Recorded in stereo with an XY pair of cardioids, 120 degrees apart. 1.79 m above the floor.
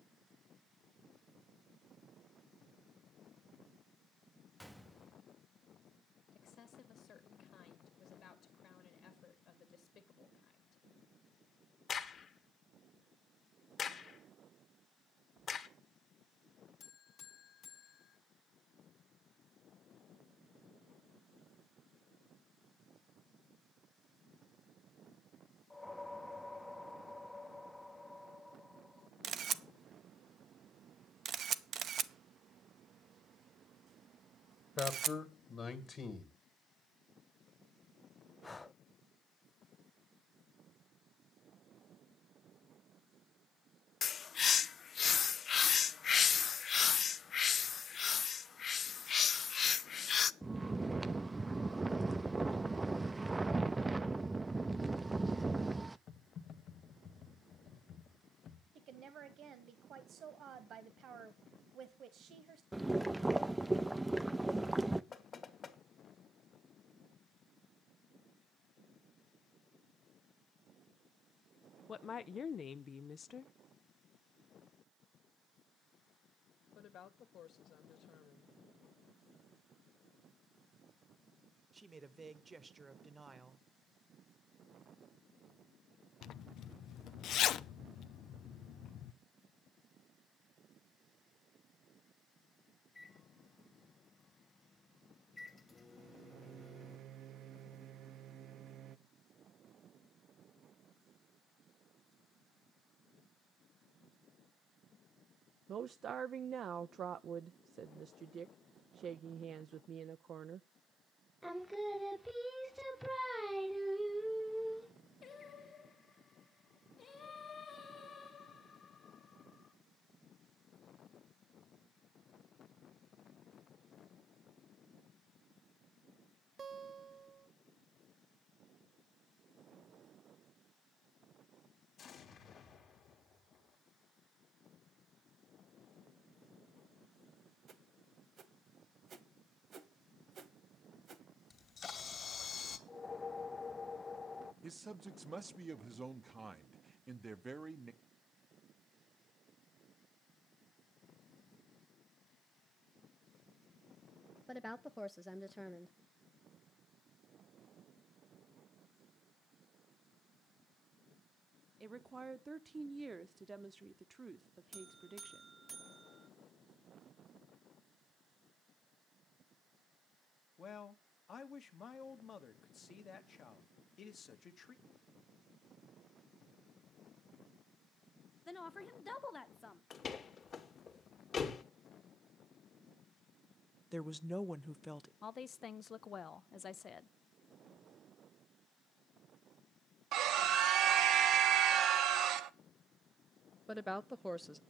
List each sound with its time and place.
4.6 s a gunshot: straight ahead, 0.8 m
6.3 s a woman speaking: 55° left, 1.9 m
11.9 s a crack: 40° left, 1.9 m
16.8 s a buzzer: 60° left, 1.6 m
25.7 s a whoosh: 10° left, 0.9 m
29.2 s a camera shutter: 55° right, 0.8 m
34.8 s a man speaking: 40° left, 2 m
38.4 s breathing: 20° left, 0.5 m
44.0 s a bird: 40° left, 0.5 m
50.4 s snoring: 15° right, 0.7 m
56.1 s typing on a keyboard: 55° left, 1.3 m
58.8 s a woman speaking: 55° right, 1.5 m
62.7 s boiling: 10° right, 0.6 m
65.1 s knocking: 35° left, 2 m
71.9 s a woman speaking: 40° left, 0.5 m
76.8 s a woman speaking: 60° left, 1.8 m
81.7 s a man speaking: 25° right, 1.1 m
86.2 s a zipper: 65° left, 0.7 m
93.0 s a microwave: 20° left, 1.6 m
96.0 s a microwave: 65° right, 1.0 m
105.7 s a woman speaking: 50° right, 0.5 m
111.4 s singing: 5° right, 1.1 m
115.2 s singing: 35° left, 2 m
126.6 s a guitar: 35° right, 0.9 m
132.0 s an explosion: 50° left, 1.8 m
137.7 s a whoosh: 45° right, 1.3 m
141.5 s a camera shutter: 40° left, 2 m
142.9 s a whoosh: 20° left, 0.7 m
144.6 s a man speaking: 20° right, 0.8 m
154.5 s a woman speaking: 5° left, 0.7 m
161.8 s a woman speaking: 25° right, 1.0 m
164.7 s a buzzer: 20° right, 1.0 m
170.6 s a man speaking: 40° left, 1.4 m
178.5 s a woman speaking: 20° left, 1.2 m
179.9 s a door slam: 40° left, 1.9 m
183.9 s a woman speaking: 5° left, 0.6 m
185.2 s a woman speaking: 40° left, 0.7 m
190.1 s a scream: 65° right, 1.1 m
193.7 s a woman speaking: straight ahead, 0.5 m